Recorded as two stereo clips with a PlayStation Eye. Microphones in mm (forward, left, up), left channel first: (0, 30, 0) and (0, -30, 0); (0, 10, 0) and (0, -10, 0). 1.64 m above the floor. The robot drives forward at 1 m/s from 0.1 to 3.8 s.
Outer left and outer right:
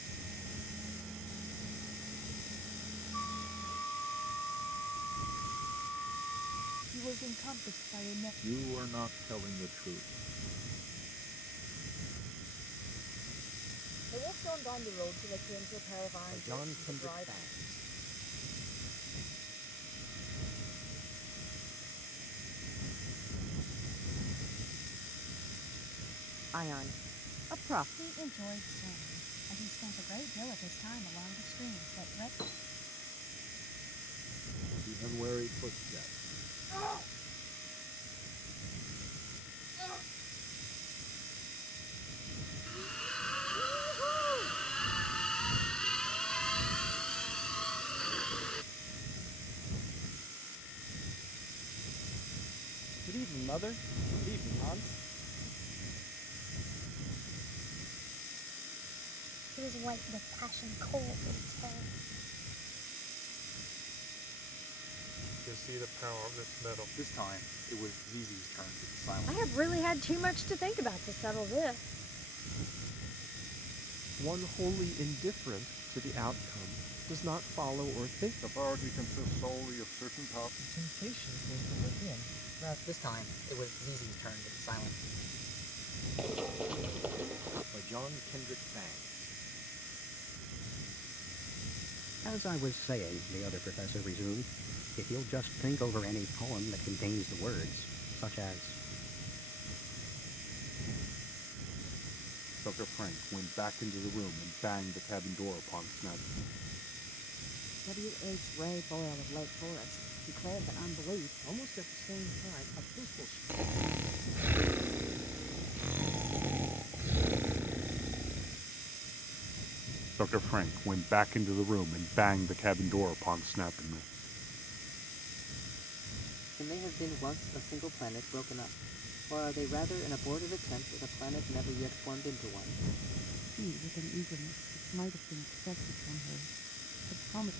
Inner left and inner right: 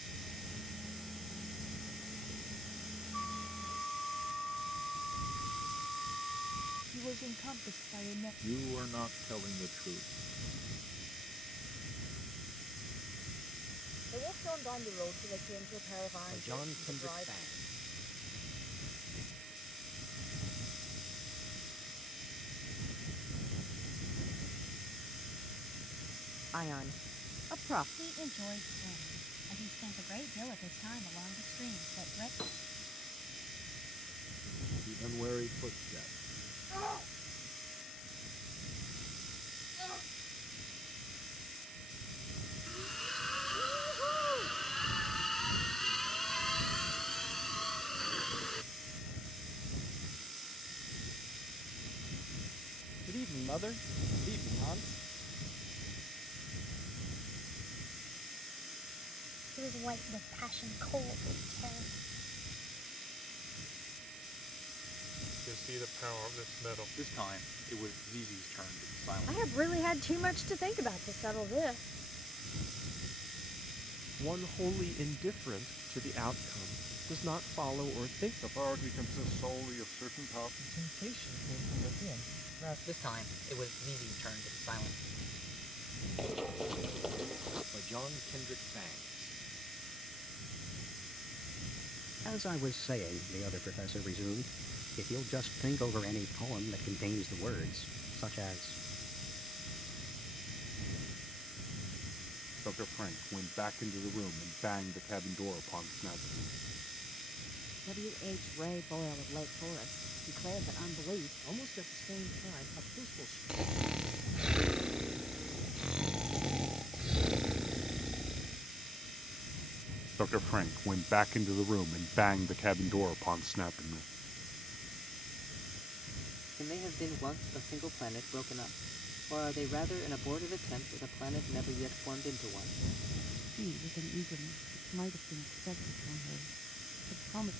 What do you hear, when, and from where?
3.1 s a flute: 30° left (ahead or behind); by 6.8 s 20° left (ahead or behind)
6.9 s a woman speaking: 15° left (ahead or behind)
8.4 s a man speaking: 50° right (ahead or behind)
14.1 s a woman speaking: 85° left
16.3 s a man speaking: 85° right
26.5 s a man speaking: 40° right (ahead or behind)
28.0 s a woman speaking: 90° left
32.4 s a piano: 80° left
34.9 s a man speaking: 80° right
36.7 s a shout: 15° left (ahead or behind)
42.7 s a splash: 15° left (ahead or behind)
53.1 s a man speaking: 35° left (ahead or behind)
59.6 s a woman speaking: 75° right (ahead or behind)
65.5 s a man speaking: 65° right (ahead or behind)
67.0 s a man speaking: 80° left
69.3 s a woman speaking: 10° left (ahead or behind)
74.2 s a man speaking: 60° right (ahead or behind)
78.4 s a man speaking: 40° left (ahead or behind)
80.6 s a man speaking: 20° left (ahead or behind)
82.9 s a man speaking: 80° left
86.2 s running footsteps: 5° right (ahead or behind); by 87.6 s 40° right (ahead or behind)
87.7 s a man speaking: 50° right (ahead or behind)
92.2 s a man speaking: 35° left (ahead or behind)
102.7 s a man speaking: 80° left
107.9 s a woman speaking: 65° left (ahead or behind)
111.4 s a man speaking: 25° left (ahead or behind)
113.5 s snoring: 35° right (ahead or behind)
120.2 s a man speaking: 30° right (ahead or behind)
126.6 s a man speaking: 75° left (ahead or behind)
133.5 s a woman speaking: 55° left (ahead or behind)